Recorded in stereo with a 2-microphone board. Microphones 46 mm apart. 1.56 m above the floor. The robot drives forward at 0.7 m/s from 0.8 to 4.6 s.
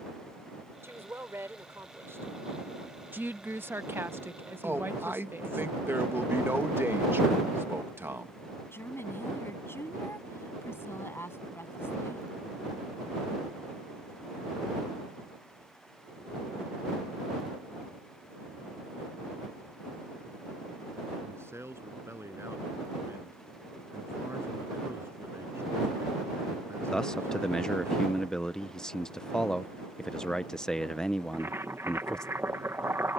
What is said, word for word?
She was well read and accomplished. Jude grew sarcastic as he oh, wiped his I face. I think there will be no danger, spoke Tom. German Hilliard Junior? Priscilla asked breathlessly. Sails were bellying out of the wind, and far from the coast were they. Thus, up to the measure of human ability, he seems to follow, if it is right to say it of anyone, in the footsteps.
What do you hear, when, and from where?
0.8 s a woman speaking: 85° right; by 2.3 s 75° right (ahead or behind)
3.1 s a woman speaking: 45° right (ahead or behind); by 5.6 s 60° right (ahead or behind)
4.6 s a man speaking: 65° right (ahead or behind)
8.7 s a woman speaking: 65° left (ahead or behind)
21.2 s a man speaking: 85° right
26.9 s a man speaking: 15° left (ahead or behind)
31.3 s boiling: 85° right